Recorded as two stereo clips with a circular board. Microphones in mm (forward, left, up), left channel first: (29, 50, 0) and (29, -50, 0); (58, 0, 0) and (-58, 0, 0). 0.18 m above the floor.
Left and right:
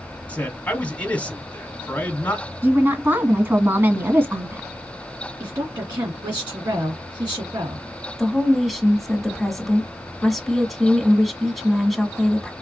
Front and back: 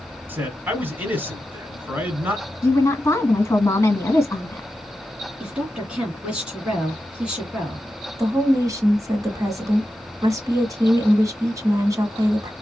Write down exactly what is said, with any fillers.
Said I was innocent, for I had not... You were not by when I told Mom and the others about that. If Doctor Kemp wished to row, he should row. The whole nation, said the president, must be a team in which each man shall play the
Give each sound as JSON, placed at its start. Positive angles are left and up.
{"t": 0.3, "sound": "a man speaking", "azimuth_deg": 140, "distance_m": 1.2}
{"t": 2.6, "sound": "a woman speaking", "azimuth_deg": -45, "distance_m": 1.5}
{"t": 5.4, "sound": "a woman speaking", "azimuth_deg": -100, "distance_m": 2.0}
{"t": 8.2, "sound": "a woman speaking", "azimuth_deg": 180, "distance_m": 1.5}